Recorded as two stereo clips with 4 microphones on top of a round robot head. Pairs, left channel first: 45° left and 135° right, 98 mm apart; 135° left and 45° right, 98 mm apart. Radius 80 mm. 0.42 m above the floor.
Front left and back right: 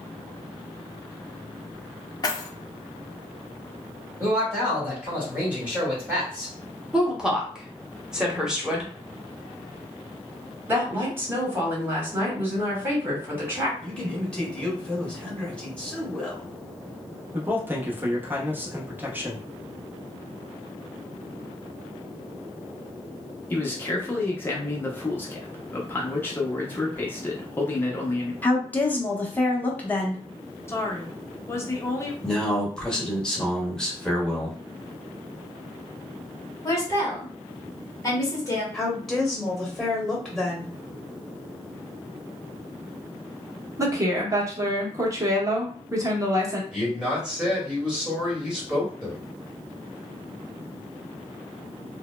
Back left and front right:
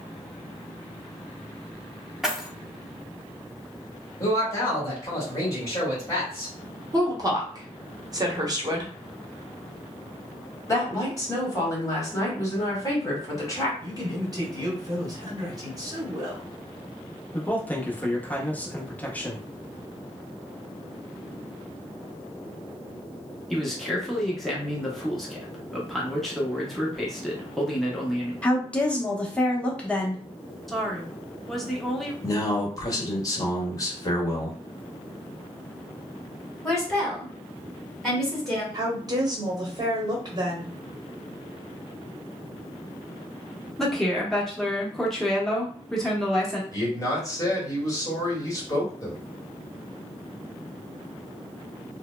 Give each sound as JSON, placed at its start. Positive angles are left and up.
{"t": 2.2, "sound": "keys jangling", "azimuth_deg": 40, "distance_m": 0.7}
{"t": 4.2, "sound": "a man speaking", "azimuth_deg": 170, "distance_m": 1.6}
{"t": 6.9, "sound": "a woman speaking", "azimuth_deg": -55, "distance_m": 1.1}
{"t": 10.7, "sound": "a woman speaking", "azimuth_deg": 170, "distance_m": 1.4}
{"t": 13.8, "sound": "a man speaking", "azimuth_deg": -30, "distance_m": 1.3}
{"t": 17.3, "sound": "a man speaking", "azimuth_deg": -170, "distance_m": 0.8}
{"t": 23.5, "sound": "a man speaking", "azimuth_deg": 50, "distance_m": 0.7}
{"t": 28.4, "sound": "a woman speaking", "azimuth_deg": 80, "distance_m": 0.8}
{"t": 30.7, "sound": "a woman speaking", "azimuth_deg": 50, "distance_m": 0.8}
{"t": 32.2, "sound": "a man speaking", "azimuth_deg": 125, "distance_m": 1.1}
{"t": 36.6, "sound": "a woman speaking", "azimuth_deg": 55, "distance_m": 1.3}
{"t": 38.7, "sound": "a woman speaking", "azimuth_deg": -40, "distance_m": 1.2}
{"t": 43.8, "sound": "a woman speaking", "azimuth_deg": -140, "distance_m": 1.0}
{"t": 46.7, "sound": "a man speaking", "azimuth_deg": 150, "distance_m": 1.5}